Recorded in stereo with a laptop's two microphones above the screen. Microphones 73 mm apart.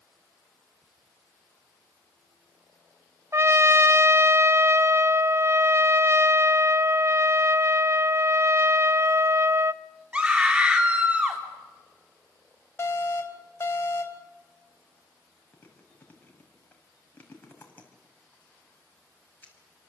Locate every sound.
3.3 s a trumpet: 40° right (ahead or behind), 0.6 m
10.1 s a scream: 15° right (ahead or behind), 3 m
12.8 s an alarm: 40° left (ahead or behind), 4 m
15.5 s chewing: 25° left (ahead or behind), 5.5 m